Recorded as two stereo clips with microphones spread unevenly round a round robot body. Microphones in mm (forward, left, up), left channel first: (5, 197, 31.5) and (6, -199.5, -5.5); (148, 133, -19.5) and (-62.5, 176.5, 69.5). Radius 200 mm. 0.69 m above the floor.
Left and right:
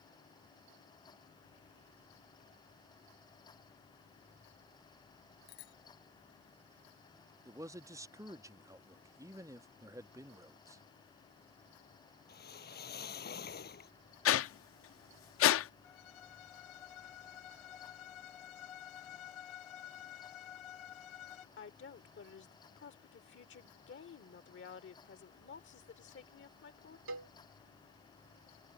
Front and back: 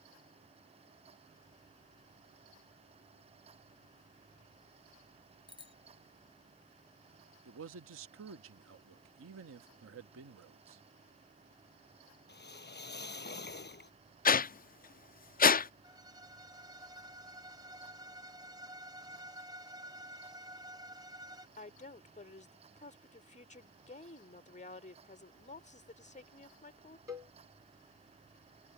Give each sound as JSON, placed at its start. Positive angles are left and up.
{"t": 5.5, "sound": "a bicycle bell", "azimuth_deg": 55}
{"t": 7.5, "sound": "a man speaking", "azimuth_deg": -165}
{"t": 12.3, "sound": "a whoosh", "azimuth_deg": 25}
{"t": 14.2, "sound": "a whoosh", "azimuth_deg": 30}
{"t": 15.8, "sound": "a violin", "azimuth_deg": 100}
{"t": 21.6, "sound": "a woman speaking", "azimuth_deg": 30}
{"t": 27.1, "sound": "a cowbell", "azimuth_deg": -145}